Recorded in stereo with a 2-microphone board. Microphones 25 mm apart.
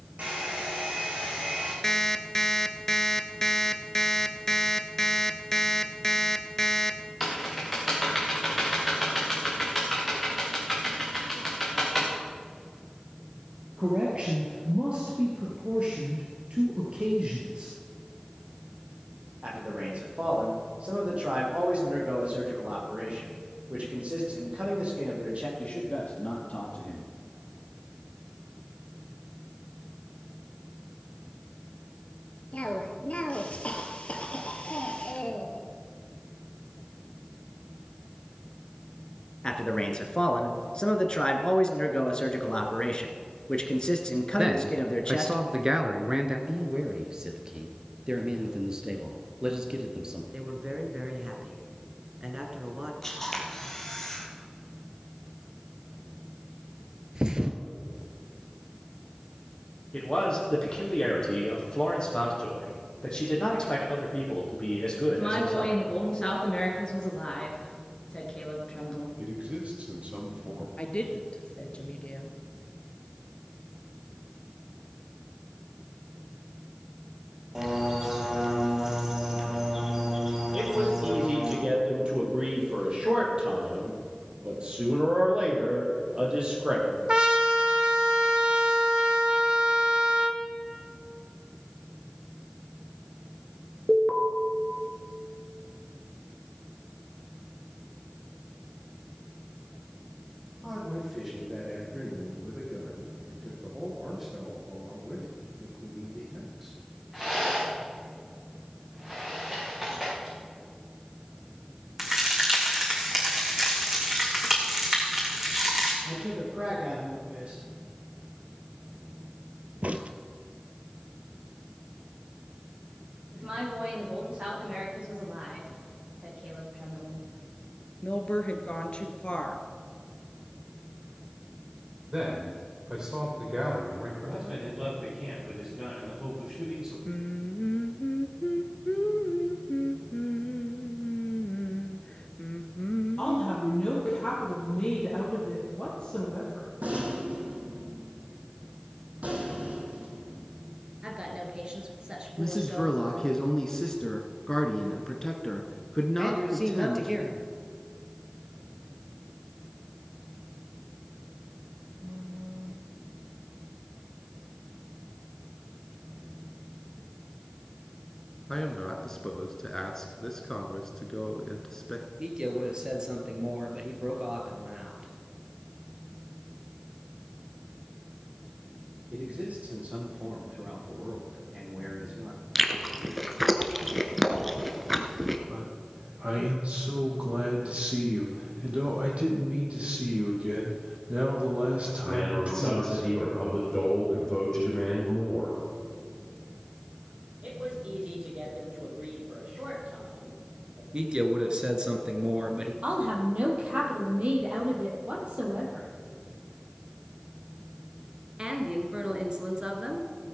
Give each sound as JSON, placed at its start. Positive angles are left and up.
{"t": 0.2, "sound": "a hair dryer", "side_deg": -65, "distance_m": 3.5}
{"t": 1.8, "sound": "an alarm clock", "side_deg": 20, "distance_m": 0.7}
{"t": 7.2, "sound": "typing on a keyboard", "side_deg": 0, "distance_m": 3.0}
{"t": 13.8, "sound": "a man speaking", "side_deg": -45, "distance_m": 2.0}
{"t": 19.4, "sound": "a man speaking", "side_deg": -55, "distance_m": 3.5}
{"t": 25.6, "sound": "a man speaking", "side_deg": 55, "distance_m": 2.5}
{"t": 32.5, "sound": "a cough", "side_deg": 60, "distance_m": 2.0}
{"t": 39.4, "sound": "a man speaking", "side_deg": 35, "distance_m": 1.4}
{"t": 44.4, "sound": "a man speaking", "side_deg": -25, "distance_m": 1.1}
{"t": 46.5, "sound": "a man speaking", "side_deg": -30, "distance_m": 1.7}
{"t": 50.3, "sound": "a man speaking", "side_deg": -30, "distance_m": 1.8}
{"t": 53.0, "sound": "a camera shutter", "side_deg": 15, "distance_m": 3.0}
{"t": 57.1, "sound": "a thud", "side_deg": -30, "distance_m": 1.0}
{"t": 59.9, "sound": "a man speaking", "side_deg": 30, "distance_m": 4.0}
{"t": 65.1, "sound": "a woman speaking", "side_deg": 25, "distance_m": 2.0}
{"t": 69.2, "sound": "a man speaking", "side_deg": -55, "distance_m": 3.0}
{"t": 70.8, "sound": "a woman speaking", "side_deg": 50, "distance_m": 1.7}
{"t": 77.5, "sound": "a bird", "side_deg": -15, "distance_m": 2.0}
{"t": 80.5, "sound": "a man speaking", "side_deg": -40, "distance_m": 4.0}
{"t": 87.1, "sound": "a trumpet", "side_deg": -35, "distance_m": 0.9}
{"t": 93.9, "sound": "an alarm", "side_deg": 0, "distance_m": 1.6}
{"t": 100.6, "sound": "a man speaking", "side_deg": -10, "distance_m": 5.5}
{"t": 107.1, "sound": "a rattle", "side_deg": -15, "distance_m": 5.5}
{"t": 112.0, "sound": "a crack", "side_deg": -10, "distance_m": 3.5}
{"t": 116.0, "sound": "a man speaking", "side_deg": -55, "distance_m": 3.5}
{"t": 119.8, "sound": "a crack", "side_deg": -65, "distance_m": 0.8}
{"t": 123.3, "sound": "a woman speaking", "side_deg": -55, "distance_m": 6.0}
{"t": 128.0, "sound": "a woman speaking", "side_deg": 45, "distance_m": 1.5}
{"t": 132.1, "sound": "a man speaking", "side_deg": -25, "distance_m": 3.5}
{"t": 134.2, "sound": "a man speaking", "side_deg": -30, "distance_m": 4.5}
{"t": 137.1, "sound": "singing", "side_deg": 40, "distance_m": 0.8}
{"t": 143.2, "sound": "a woman speaking", "side_deg": 35, "distance_m": 3.0}
{"t": 146.8, "sound": "a rattle", "side_deg": -70, "distance_m": 1.8}
{"t": 151.0, "sound": "a woman speaking", "side_deg": -40, "distance_m": 2.0}
{"t": 152.4, "sound": "a man speaking", "side_deg": 20, "distance_m": 1.1}
{"t": 156.2, "sound": "a man speaking", "side_deg": 5, "distance_m": 1.8}
{"t": 162.0, "sound": "a phone buzzing", "side_deg": -55, "distance_m": 1.8}
{"t": 168.5, "sound": "a man speaking", "side_deg": 20, "distance_m": 1.2}
{"t": 172.2, "sound": "a man speaking", "side_deg": -35, "distance_m": 2.5}
{"t": 179.1, "sound": "a man speaking", "side_deg": -70, "distance_m": 4.0}
{"t": 182.6, "sound": "chewing", "side_deg": 0, "distance_m": 1.0}
{"t": 185.5, "sound": "a man speaking", "side_deg": -55, "distance_m": 3.5}
{"t": 192.0, "sound": "a man speaking", "side_deg": 20, "distance_m": 5.0}
{"t": 197.4, "sound": "a man speaking", "side_deg": -60, "distance_m": 4.5}
{"t": 200.9, "sound": "a man speaking", "side_deg": -35, "distance_m": 1.6}
{"t": 202.8, "sound": "a woman speaking", "side_deg": -65, "distance_m": 3.0}
{"t": 208.4, "sound": "a woman speaking", "side_deg": -35, "distance_m": 1.6}